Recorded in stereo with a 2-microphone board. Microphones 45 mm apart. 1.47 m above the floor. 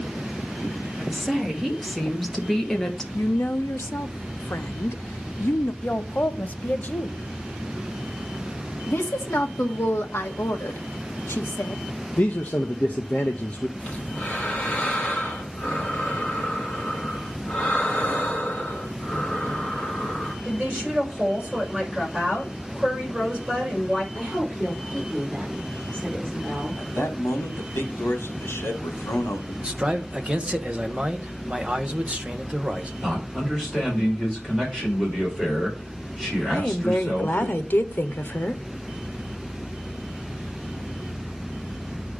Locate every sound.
1.0 s a woman speaking: 10° right (ahead or behind), 2.5 m; by 3.0 s 15° left (ahead or behind), 1.2 m
3.1 s a woman speaking: 60° left (ahead or behind), 0.5 m
5.8 s a woman speaking: 40° left (ahead or behind), 0.8 m
8.9 s a woman speaking: 60° left (ahead or behind), 1.4 m
12.2 s a man speaking: 35° left (ahead or behind), 0.7 m
13.8 s breathing: 30° left (ahead or behind), 3 m
20.4 s a woman speaking: 10° right (ahead or behind), 6.5 m
24.1 s a woman speaking: centre (ahead or behind), 5.5 m
26.8 s a man speaking: 80° left, 1.7 m
29.6 s a man speaking: 25° right (ahead or behind), 0.9 m
33.0 s a man speaking: centre (ahead or behind), 5 m
36.5 s a woman speaking: 45° left (ahead or behind), 0.7 m